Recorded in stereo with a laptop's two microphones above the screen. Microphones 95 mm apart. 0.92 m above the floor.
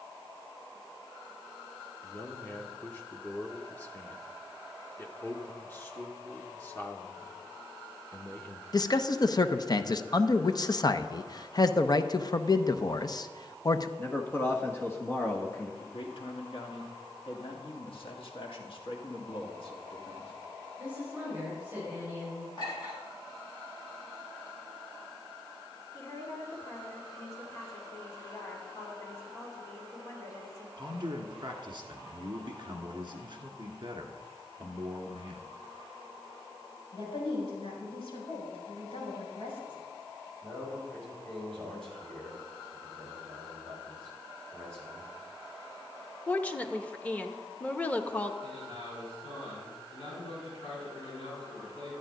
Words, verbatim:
The young man pushed the door with his hand. It opened swiftly and silently, and they entered. Discusses the circumstances under which society has the right to forbid divorce or to never put off until tomorrow what can. The great Tarmangani had not even the satisfaction of striking a blow in self-defense. Missus Munger, said Annie uneasily. He hurried out of the parlor and into a passage leading to the yard, followed by Mister Balderby, who wondered at his sympathy. Ponder and practice them, and you will become what is infinitely better, a moral man. Nephanie did not release her hold, and redoubled her caresses. No pretty things aren't here, said Lieutenant John Buttons, presently. Fortunately for Anne, Marilla called. He is now his son, and not going to try to bring him up to a place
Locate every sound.
2.0 s a man speaking: 20° left (ahead or behind), 1.0 m
8.7 s a man speaking: 40° left (ahead or behind), 0.6 m
14.0 s a man speaking: 20° left (ahead or behind), 1.4 m
15.8 s a man speaking: 65° left (ahead or behind), 2 m
20.8 s a woman speaking: 15° right (ahead or behind), 5 m
22.6 s a clink: 40° left (ahead or behind), 6 m
25.9 s a woman speaking: 35° left (ahead or behind), 2.5 m
30.8 s a man speaking: 50° right (ahead or behind), 1.5 m
36.9 s a woman speaking: 65° left (ahead or behind), 5 m
40.4 s a man speaking: 10° left (ahead or behind), 3.5 m
46.3 s a woman speaking: 15° left (ahead or behind), 1.0 m
48.4 s a man speaking: 75° left (ahead or behind), 6 m